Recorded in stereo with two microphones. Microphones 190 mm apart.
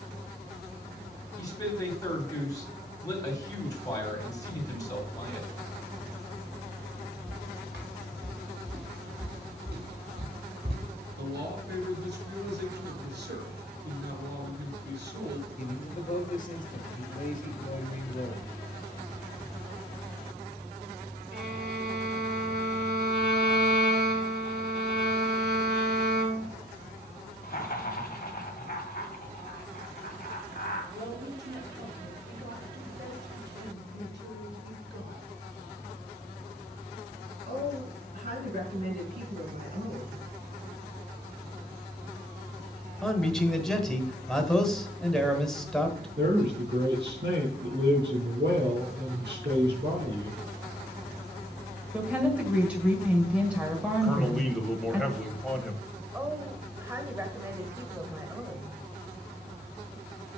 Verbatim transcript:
He spins a third goose, lit a huge fire, and seated himself by it. The law favored this realization of his serf, who now allowed him to be sold. He knew the boat this instant. His lazy boy wing road. Recommended people of my own. On reaching the jetty, Athos and Aramis stopped. There's the great snake that lives in the well and stays by you. So Kenneth agreed to repaint the entire barn. Colonel leaned a little more heavily upon him. Oh, highly recommended people of my own.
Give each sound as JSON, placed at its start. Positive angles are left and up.
{"t": 1.4, "sound": "a man speaking", "side_deg": 20, "distance_m": 2.5}
{"t": 7.3, "sound": "footsteps", "side_deg": -80, "distance_m": 3.0}
{"t": 11.2, "sound": "a man speaking", "side_deg": -75, "distance_m": 3.5}
{"t": 15.6, "sound": "a man speaking", "side_deg": 45, "distance_m": 1.2}
{"t": 21.3, "sound": "a violin", "side_deg": -70, "distance_m": 4.0}
{"t": 27.4, "sound": "laughter", "side_deg": 50, "distance_m": 2.0}
{"t": 30.9, "sound": "a woman speaking", "side_deg": -75, "distance_m": 4.5}
{"t": 37.5, "sound": "a woman speaking", "side_deg": -60, "distance_m": 4.0}
{"t": 43.0, "sound": "a man speaking", "side_deg": 5, "distance_m": 1.2}
{"t": 46.2, "sound": "a man speaking", "side_deg": -70, "distance_m": 4.5}
{"t": 51.9, "sound": "a woman speaking", "side_deg": -5, "distance_m": 1.7}
{"t": 54.0, "sound": "a man speaking", "side_deg": 0, "distance_m": 1.3}
{"t": 56.1, "sound": "a woman speaking", "side_deg": -15, "distance_m": 1.3}